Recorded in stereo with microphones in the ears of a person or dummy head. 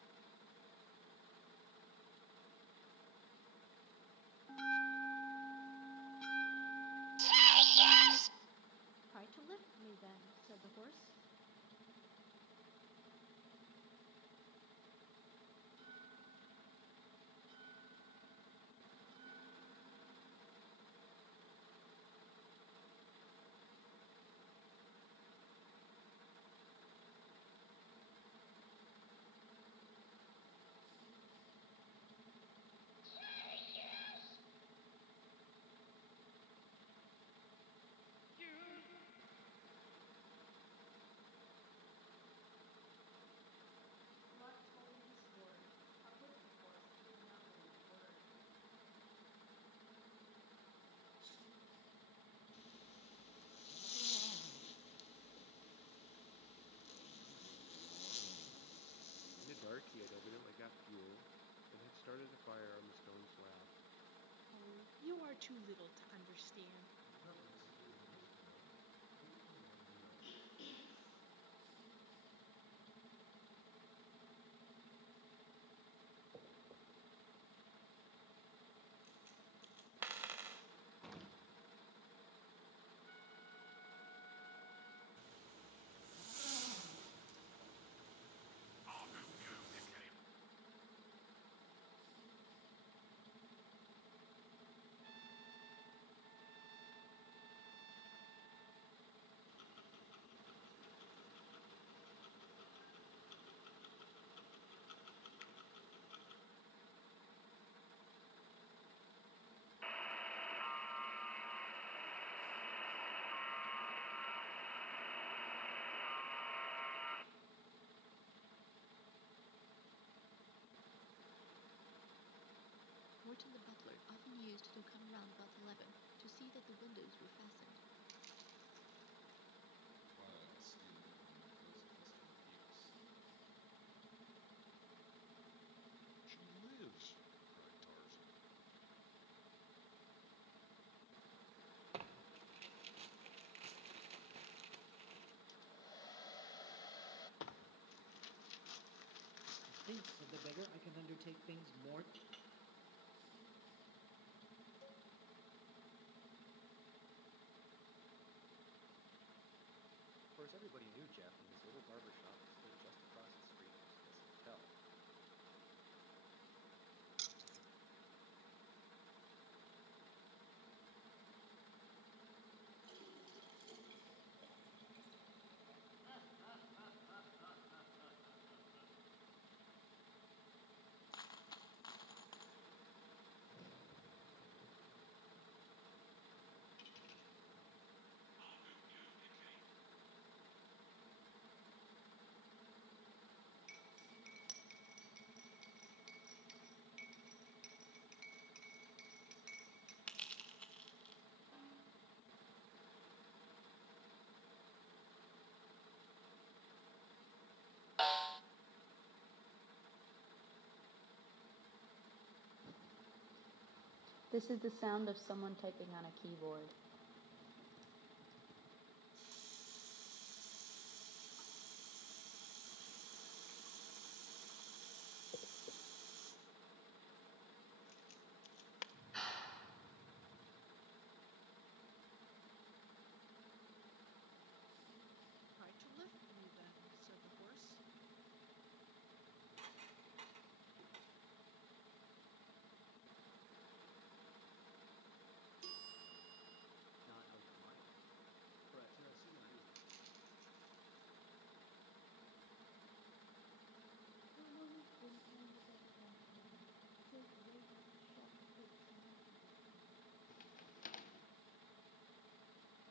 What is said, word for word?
Serious? Try to lift me then, said the horse. In the dark, he had evidently got fuel and had started a fire on the stone slab. Oh, you are too little to understand. You have been seeking this forever. Wait for one meal. Morton the butler often used to come round about eleven to see that the windows were fastened. The twilight was stealing upon the close clustering peaks. She lives, cried Tarzan. I think, said the beggar, I can undertake things more... Of course, everybody knew Jeff and his little barber shop that stood just across the street from Smith's Hotel. This is the sound of someone typing on a keyboard. Try to lift me then, said the horse. Not out of my armory, for at Terracina I was... How long have you been trying to take a train to Miami? So great is the shock of Hope's mighty return.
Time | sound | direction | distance
4.5 | a bell | 5° left (ahead or behind) | 0.7 m
7.2 | a scream | 35° right (ahead or behind) | 1.0 m
9.1 | a woman speaking | 5° left (ahead or behind) | 1.3 m
15.7 | a bell | 25° right (ahead or behind) | 1.2 m
33.0 | a scream | 45° left (ahead or behind) | 6 m
38.4 | singing | 40° left (ahead or behind) | 0.6 m
44.3 | a woman speaking | 15° left (ahead or behind) | 8.5 m
51.2 | a sneeze | 25° right (ahead or behind) | 6.5 m
52.5 | a zipper | 35° left (ahead or behind) | 1.6 m
59.4 | a man speaking | 55° left (ahead or behind) | 0.8 m
64.5 | a woman speaking | 55° right (ahead or behind) | 0.8 m
67.0 | a man speaking | 80° left | 6 m
70.2 | throat clearing | 70° left (ahead or behind) | 7 m
76.3 | a dropped coin | 10° right (ahead or behind) | 1.3 m
81.0 | an explosion | centre (ahead or behind) | 1.9 m
83.0 | a flute | 15° left (ahead or behind) | 5.5 m
85.2 | a zipper | 45° right (ahead or behind) | 7 m
88.9 | whispering | centre (ahead or behind) | 1.0 m
95.0 | a trumpet | 55° right (ahead or behind) | 1.2 m
99.5 | ticking | 85° left | 3 m
105.4 | a finger snap | 75° left (ahead or behind) | 1.7 m
109.8 | a buzzer | 5° left (ahead or behind) | 1.4 m
123.2 | a woman speaking | 50° left (ahead or behind) | 0.6 m
128.1 | crushing | 55° right (ahead or behind) | 6.5 m
130.0 | a man speaking | 45° right (ahead or behind) | 7.5 m
136.3 | a man speaking | 60° left (ahead or behind) | 1.0 m
141.9 | tearing paper | 35° right (ahead or behind) | 1.0 m
145.5 | a hair dryer | 20° left (ahead or behind) | 0.7 m
147.4 | tearing paper | 70° left (ahead or behind) | 0.9 m
149.7 | a man speaking | 45° right (ahead or behind) | 1.0 m
152.1 | a clink | centre (ahead or behind) | 4.5 m
154.8 | a cowbell | 45° left (ahead or behind) | 1.6 m
160.4 | a man speaking | 15° right (ahead or behind) | 1.3 m
167.2 | keys jangling | 35° right (ahead or behind) | 0.8 m
172.8 | a splash | 25° right (ahead or behind) | 4 m
176.0 | laughter | 10° left (ahead or behind) | 9 m
181.1 | a dropped coin | 20° left (ahead or behind) | 0.8 m
183.5 | a crack | 20° left (ahead or behind) | 5.5 m
186.8 | a dropped coin | 65° left (ahead or behind) | 6 m
188.4 | whispering | 65° right (ahead or behind) | 2.5 m
193.7 | cutlery clinking | 5° right (ahead or behind) | 3 m
200.1 | crushing | 5° left (ahead or behind) | 2 m
201.5 | a snare drum | 10° right (ahead or behind) | 9.5 m
208.0 | a snare drum | 5° left (ahead or behind) | 0.6 m
212.6 | typing on a keyboard | 20° right (ahead or behind) | 0.9 m
218.9 | a running tap | 80° right | 7.5 m
225.3 | a dropped coin | 35° left (ahead or behind) | 0.5 m
228.9 | a clap | 5° left (ahead or behind) | 9.5 m
235.6 | a woman speaking | 65° right (ahead or behind) | 0.6 m
239.1 | dishes clattering | 40° right (ahead or behind) | 2 m
245.6 | a bell | 65° right (ahead or behind) | 2 m
247.1 | a man speaking | 65° left (ahead or behind) | 2 m
249.8 | crushing | 70° right (ahead or behind) | 8 m
254.4 | a woman speaking | 40° left (ahead or behind) | 1.8 m
260.3 | a crack | 30° left (ahead or behind) | 0.8 m